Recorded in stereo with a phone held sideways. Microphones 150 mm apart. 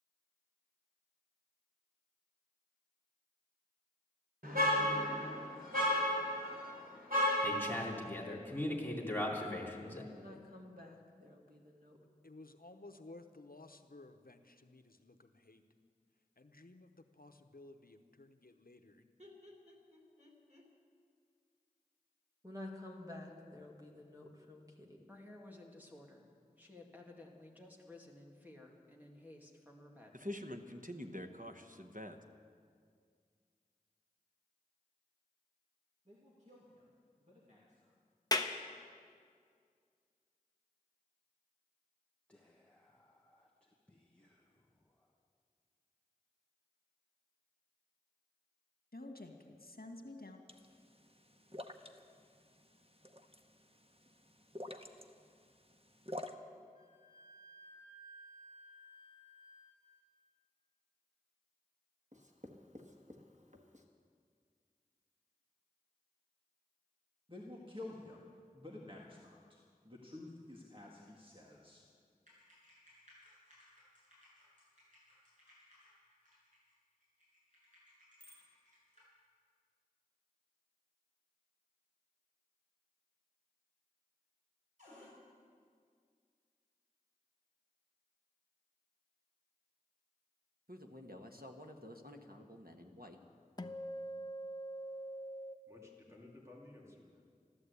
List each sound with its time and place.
4.4 s a car horn: 75° right (ahead or behind), 2.5 m
7.4 s a man speaking: 10° left (ahead or behind), 3 m
10.1 s a woman speaking: 75° right (ahead or behind), 2 m
12.2 s a man speaking: 75° left (ahead or behind), 0.9 m
19.2 s laughter: 50° right (ahead or behind), 3.5 m
22.4 s a woman speaking: 20° right (ahead or behind), 2.0 m
25.1 s a woman speaking: 10° right (ahead or behind), 2 m
30.1 s a man speaking: 60° right (ahead or behind), 1.0 m
36.0 s a man speaking: 50° right (ahead or behind), 2.5 m
38.3 s a clap: 25° left (ahead or behind), 0.8 m
42.3 s whispering: 10° left (ahead or behind), 1.4 m
48.9 s a woman speaking: 85° left, 1.6 m
50.5 s a pop: 40° right (ahead or behind), 0.8 m
56.8 s a flute: 60° right (ahead or behind), 7.5 m
62.1 s writing: 55° right (ahead or behind), 1.3 m
67.3 s a man speaking: 35° right (ahead or behind), 1.5 m
72.3 s typing on a keyboard: 55° right (ahead or behind), 8.5 m
78.2 s a bicycle bell: 85° right, 3.5 m
84.8 s a cupboard door: 55° right (ahead or behind), 6 m
90.7 s a man speaking: 80° right, 1.4 m
93.6 s a guitar: 25° left (ahead or behind), 0.6 m
95.7 s a man speaking: 20° right (ahead or behind), 2.5 m